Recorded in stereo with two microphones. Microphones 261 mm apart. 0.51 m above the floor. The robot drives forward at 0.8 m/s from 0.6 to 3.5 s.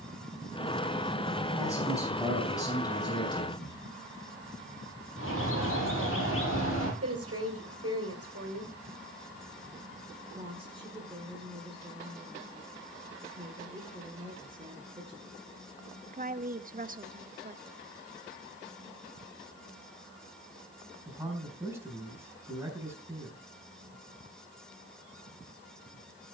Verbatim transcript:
Sono sparo che sempre zero. It's been a strange experience for you. Lost, she could barely notice her own movements. Made her equally nervous and fidgety. Dry leaves rustled underfoot. Upon the first read, the record is clear.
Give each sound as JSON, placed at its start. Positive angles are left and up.
{"t": 1.6, "sound": "a man speaking", "side_deg": 10, "distance_m": 4.5}
{"t": 5.2, "sound": "a bird", "side_deg": 55, "distance_m": 6.0}
{"t": 7.0, "sound": "a woman speaking", "side_deg": -60, "distance_m": 2.5}
{"t": 10.2, "sound": "a woman speaking", "side_deg": -20, "distance_m": 2.0}
{"t": 16.1, "sound": "a woman speaking", "side_deg": -30, "distance_m": 0.8}
{"t": 21.1, "sound": "a man speaking", "side_deg": -10, "distance_m": 4.5}